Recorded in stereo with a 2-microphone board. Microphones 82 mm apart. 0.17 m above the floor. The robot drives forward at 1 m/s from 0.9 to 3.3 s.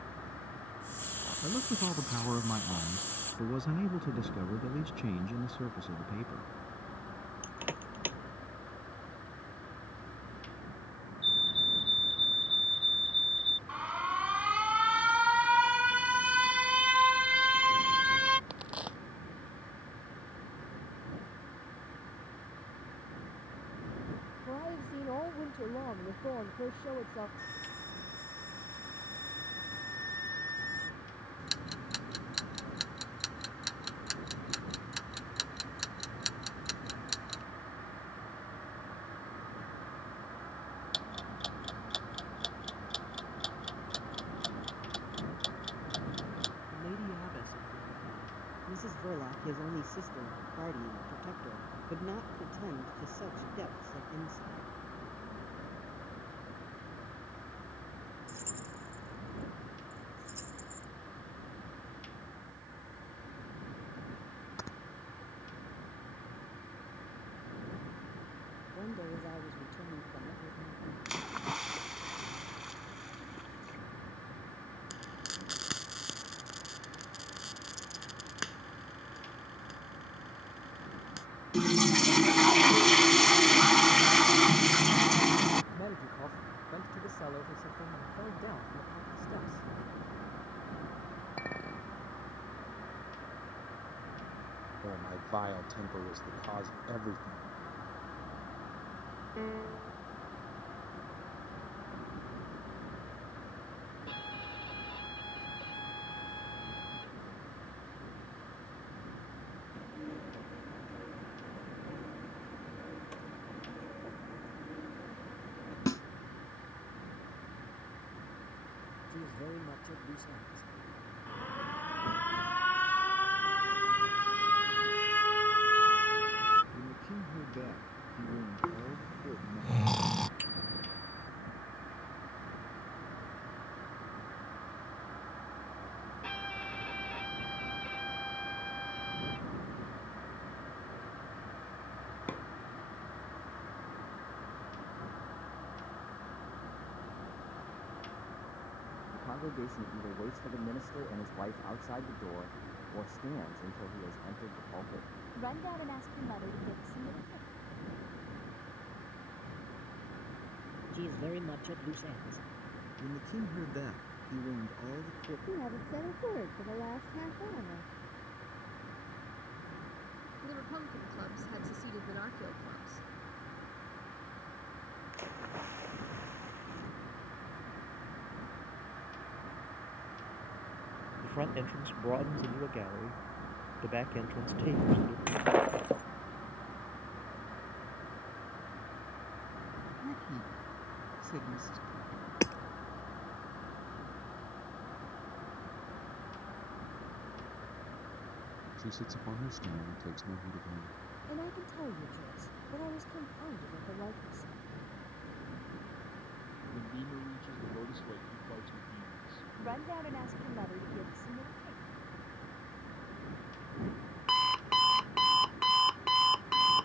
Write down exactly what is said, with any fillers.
I looked with all the power of my eyes, but was unable to discover the least change in the surface of the paper. For I have seen all winter long the thorn first show itself. Missus Verloc, his only sister, guardian, protector, could not pretend to such depths of insight. One day as I was returning from it with my went to the cellar for something and fell down from the top of the steps. Oh, my vile temper was the cause of everything. She is very much at loose ends. When the king heard that, he warned all the court not to. The congregation either waits for the minister and his wife outside the door, or stands until he has entered the pulpit. Run down and ask your mother to give us some little cake. She is very much at loose ends. When the king heard that, he warned all the court. You haven't said a word for the last half hour. The Republican clubs had seceded monarchical clubs. The front entrance broadens into a gallery. The back entrance tapers into... Ricky, said Missus Parker. She sits upon her stone and takes no heed of him. And I can tell you, Joyce, that I was confounded at the likeness. When Mima reaches the Lotus Lake, he fights with demons. Run down and ask your mother to give us some little cake.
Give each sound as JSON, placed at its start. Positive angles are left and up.
{"t": 1.4, "sound": "a man speaking", "side_deg": -5}
{"t": 7.4, "sound": "crushing", "side_deg": -25}
{"t": 11.2, "sound": "a fire alarm", "side_deg": 5}
{"t": 13.7, "sound": "an alarm", "side_deg": -15}
{"t": 18.5, "sound": "a crack", "side_deg": -15}
{"t": 24.5, "sound": "a woman speaking", "side_deg": 65}
{"t": 27.4, "sound": "a flute", "side_deg": 30}
{"t": 31.4, "sound": "ticking", "side_deg": -5}
{"t": 40.9, "sound": "ticking", "side_deg": 5}
{"t": 46.7, "sound": "a woman speaking", "side_deg": 20}
{"t": 48.7, "sound": "a man speaking", "side_deg": -30}
{"t": 58.3, "sound": "keys jangling", "side_deg": -30}
{"t": 64.6, "sound": "snoring", "side_deg": 40}
{"t": 68.7, "sound": "a woman speaking", "side_deg": 40}
{"t": 71.0, "sound": "a splash", "side_deg": -5}
{"t": 74.9, "sound": "frying", "side_deg": -5}
{"t": 81.5, "sound": "a toilet flushing", "side_deg": 5}
{"t": 85.7, "sound": "a man speaking", "side_deg": 60}
{"t": 91.4, "sound": "a clink", "side_deg": 20}
{"t": 94.8, "sound": "a man speaking", "side_deg": -65}
{"t": 99.4, "sound": "a piano", "side_deg": -30}
{"t": 104.1, "sound": "a violin", "side_deg": 75}
{"t": 109.8, "sound": "dishes clattering", "side_deg": 10}
{"t": 115.9, "sound": "a snare drum", "side_deg": 45}
{"t": 119.1, "sound": "a man speaking", "side_deg": 75}
{"t": 121.3, "sound": "an alarm", "side_deg": 25}
{"t": 126.7, "sound": "a man speaking", "side_deg": 0}
{"t": 128.6, "sound": "snoring", "side_deg": 5}
{"t": 130.4, "sound": "a bicycle bell", "side_deg": -25}
{"t": 136.2, "sound": "a violin", "side_deg": 15}
{"t": 142.3, "sound": "a pop", "side_deg": 25}
{"t": 149.1, "sound": "a man speaking", "side_deg": 40}
{"t": 155.3, "sound": "a woman speaking", "side_deg": 45}
{"t": 160.9, "sound": "a man speaking", "side_deg": -25}
{"t": 163.0, "sound": "a man speaking", "side_deg": -35}
{"t": 165.5, "sound": "a woman speaking", "side_deg": 35}
{"t": 170.4, "sound": "a woman speaking", "side_deg": -50}
{"t": 175.1, "sound": "a splash", "side_deg": -30}
{"t": 181.2, "sound": "a man speaking", "side_deg": -25}
{"t": 185.3, "sound": "breaking glass", "side_deg": -15}
{"t": 190.0, "sound": "a woman speaking", "side_deg": -15}
{"t": 192.4, "sound": "hammering", "side_deg": 35}
{"t": 198.8, "sound": "a man speaking", "side_deg": -45}
{"t": 201.3, "sound": "a woman speaking", "side_deg": 40}
{"t": 206.7, "sound": "a man speaking", "side_deg": 70}
{"t": 209.6, "sound": "a woman speaking", "side_deg": -30}
{"t": 214.3, "sound": "an alarm clock", "side_deg": -5}